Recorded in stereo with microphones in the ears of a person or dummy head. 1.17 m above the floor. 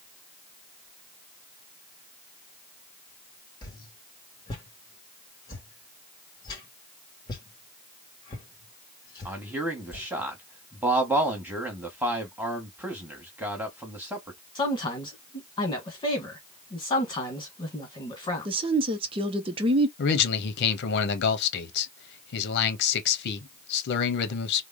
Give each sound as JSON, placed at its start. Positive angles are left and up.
{"t": 3.6, "sound": "a whoosh", "side_deg": 25, "distance_m": 1.6}
{"t": 9.2, "sound": "a man speaking", "side_deg": -5, "distance_m": 1.3}
{"t": 14.6, "sound": "a man speaking", "side_deg": 25, "distance_m": 1.4}
{"t": 18.4, "sound": "a woman speaking", "side_deg": -30, "distance_m": 0.7}
{"t": 20.0, "sound": "a man speaking", "side_deg": 60, "distance_m": 0.9}